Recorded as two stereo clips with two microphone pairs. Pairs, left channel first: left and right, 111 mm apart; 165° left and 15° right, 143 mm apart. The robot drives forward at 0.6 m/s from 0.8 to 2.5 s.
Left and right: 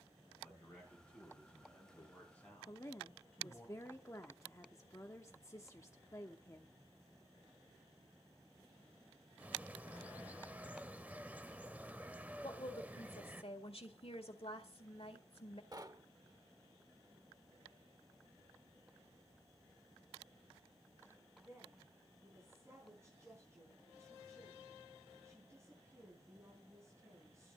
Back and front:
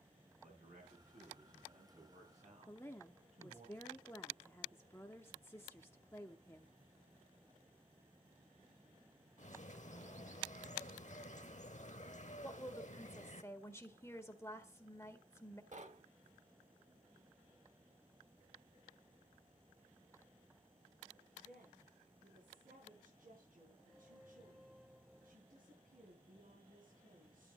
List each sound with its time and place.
0.4 s a man speaking: 10° left, 4.5 m; by 3.7 s 15° left, 3.5 m
2.7 s a woman speaking: 115° left, 0.7 m
9.4 s a bird: 165° right, 0.8 m
12.4 s a woman speaking: 95° left, 1.8 m
15.7 s knocking: 40° right, 0.9 m
21.4 s a woman speaking: 25° right, 4 m